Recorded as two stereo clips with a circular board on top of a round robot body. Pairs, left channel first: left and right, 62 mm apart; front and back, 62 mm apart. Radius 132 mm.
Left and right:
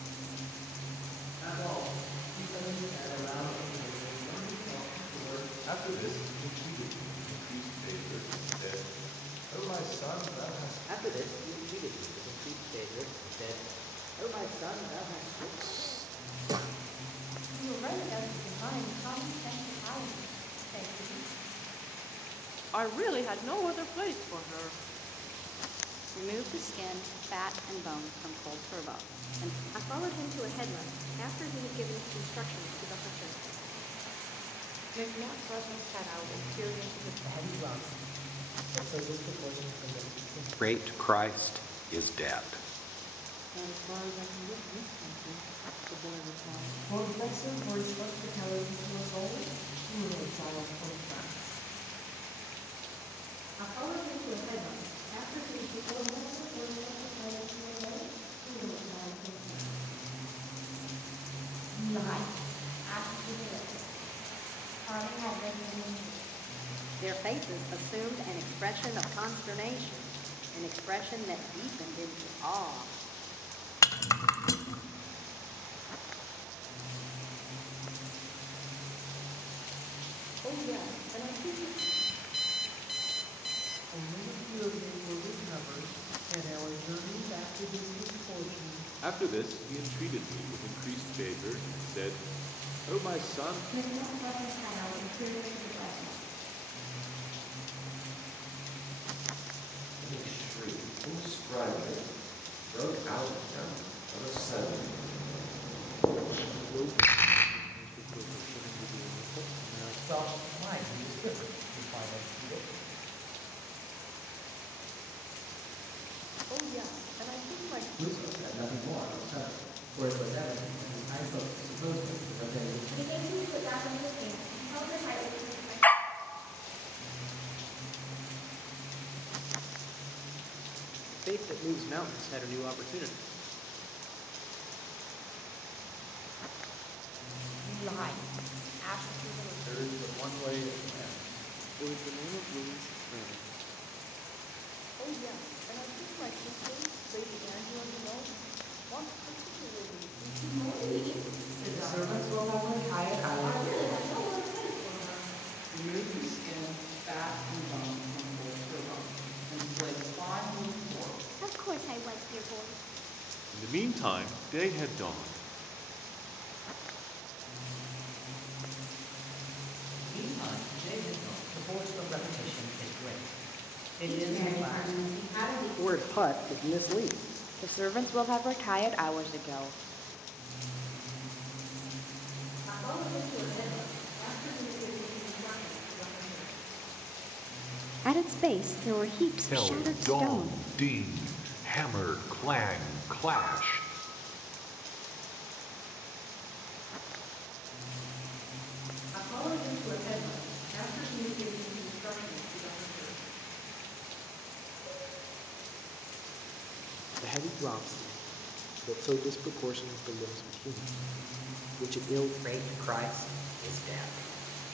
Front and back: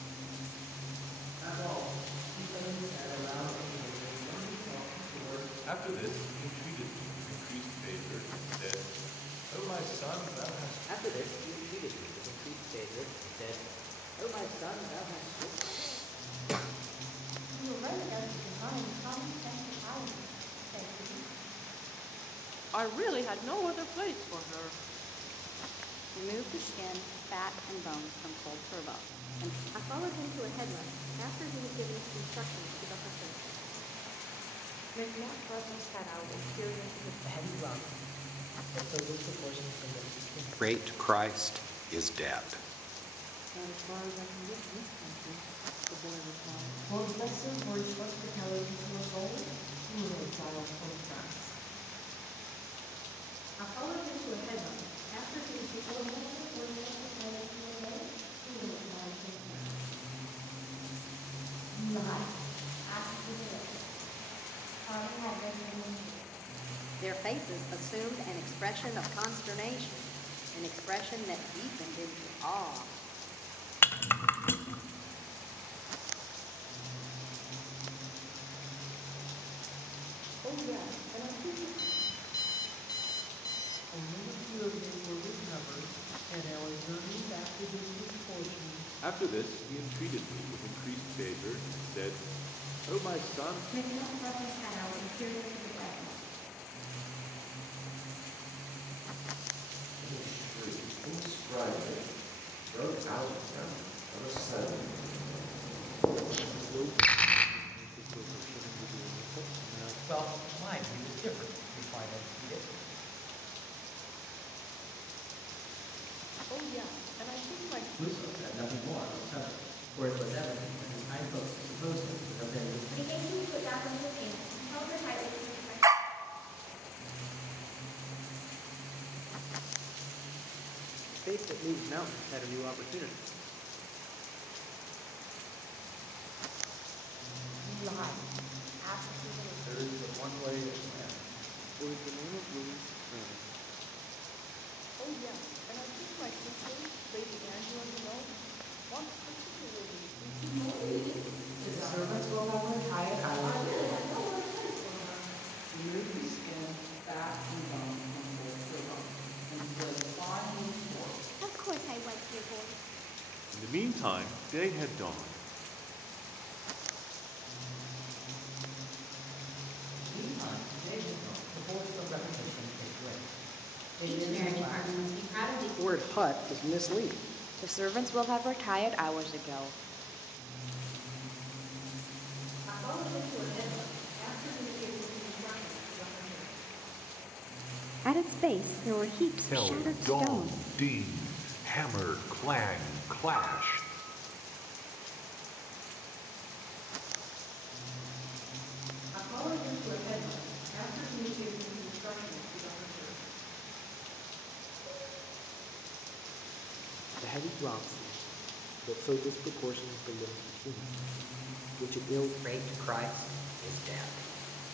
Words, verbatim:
After this, he entreated me to increase favor and said, "O my son, thou hast After this, he entreated me with increased favor and said, "O my son, thou hast stripped my hair." "We already know from behind how you spent your time," said he. "I really had no other place for her." Remove the skin, fat, and bones from cold turbot. And I followed him to a headland after he had given instructions to the hunters. McNabb thrust his head out and peered into the A heavy drum, but so disproportionate from the great Christ is dead. "Not as far as I can get in this country," the boy replied. "Well, the message for his hospitality to us all, he was exiled from France." I followed him to a headland after he had given Well, the message for his hospitality to us all, he was exiled from France. Night, after he delivered, Harding had risen in the tree. Their faces assumed an expression of consternation, an expression that deepened into awe. "Oh yes, and I think that..." Only a few of them were recovered, and our journeys after this misfortune. After this, he entreated me with increased favor and said, "O my son..." McNabb thrust his head out and peered into the darkness. Then a shriek, full of strife, broke out of him of a sudden. Quiver shutting the door. What's the matter? "Well, my view is different," replied Edict. "Oh yes, and I think my..." Lucilla said nothing more on the subject, for it was evident that the kind folks supposed him to have been... But he hastened to put back into his pants and held her tightly to his side. The face that moves mountains had a new opportunity. Lie. After he delivered. There is but one way to command. It was the name of Louise's brother. "Oh yes, and I think my sister, Lady Angela, you know, wants particularly to..." "Marie, the servants will have her tied out. I really had no other place for her." Remove the skin, fat, and bones from cold turbot, and flake fine roast pork. "Of course I was, dear boy." In the meantime, day had dawned. In the meantime, day had dawned. The force of repetition is great. It is, in fact... The word hut is misleading. The servants will have retired hours ago. I followed him to a headland after he had given his instructions to the hunters. At its base, there were heaps of Hell, shattered dong, stones. Ding, hammer, clang, clash. I followed him to a headland after he had given his instructions to the hunters. The heavy drop ceased, but so disproportionate the limbs with humors, which it ill... Great Christ is dead.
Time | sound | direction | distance
1.4 | a man speaking | 140° left | 6 m
5.7 | a man speaking | 70° left | 2.5 m
10.9 | a man speaking | 55° right | 1.7 m
15.6 | breathing | 95° right | 0.7 m
17.5 | a woman speaking | 150° left | 2.5 m
22.7 | a woman speaking | 50° left | 1.1 m
26.1 | a woman speaking | 10° right | 1.0 m
29.7 | a woman speaking | 165° left | 1.1 m
35.0 | a woman speaking | 35° right | 1.6 m
37.2 | a man speaking | 70° right | 2 m
40.6 | a man speaking | 110° left | 0.9 m
43.5 | a woman speaking | 125° right | 1.2 m
46.9 | a woman speaking | 50° left | 3 m
53.6 | a woman speaking | 75° right | 7 m
55.9 | a woman speaking | 120° left | 6 m
61.7 | a woman speaking | 15° left | 3.5 m
67.0 | a woman speaking | 65° right | 1.4 m
73.8 | a rattle | 55° left | 0.5 m
80.4 | a woman speaking | 165° left | 2 m
81.8 | an alarm clock | 5° right | 1.1 m
83.9 | a woman speaking | 45° right | 3 m
89.0 | a man speaking | 20° right | 1.3 m
93.7 | a woman speaking | 75° right | 6.5 m
100.0 | a man speaking | 165° left | 7 m
104.4 | writing | 60° left | 1.7 m
106.5 | a man speaking | 150° left | 1.2 m
110.1 | a man speaking | 80° right | 3 m
116.5 | a woman speaking | 55° right | 1.6 m
118.0 | a man speaking | 85° right | 5.5 m
122.9 | a woman speaking | 60° right | 5.5 m
125.8 | a dog barking | 150° left | 0.9 m
131.1 | a man speaking | 165° left | 1.3 m
137.6 | a woman speaking | 170° left | 1.8 m
139.6 | a man speaking | 155° left | 2.5 m
141.8 | a man speaking | 170° left | 0.9 m
145.0 | a woman speaking | 55° left | 1.8 m
150.4 | a woman speaking | 165° right | 4 m
151.7 | a woman speaking | 140° right | 4 m
153.4 | a woman speaking | 150° left | 9 m
155.7 | a woman speaking | 5° right | 6 m
161.4 | a woman speaking | 130° right | 1.3 m
163.5 | a man speaking | 170° right | 1.1 m
170.0 | a man speaking | 150° left | 4 m
171.5 | a man speaking | 170° right | 2.5 m
174.0 | a woman speaking | 100° left | 7 m
175.8 | a man speaking | 75° left | 1.2 m
177.6 | a woman speaking | 110° left | 0.9 m
182.7 | a woman speaking | 115° left | 10 m
188.1 | a woman speaking | 145° right | 0.9 m
189.5 | a man speaking | 40° left | 1.4 m
193.3 | a piano | 110° left | 4 m
199.1 | a woman speaking | 155° left | 8 m
204.9 | a cowbell | 130° left | 5.5 m
207.2 | a man speaking | 5° left | 1.2 m
212.4 | a man speaking | 125° right | 2 m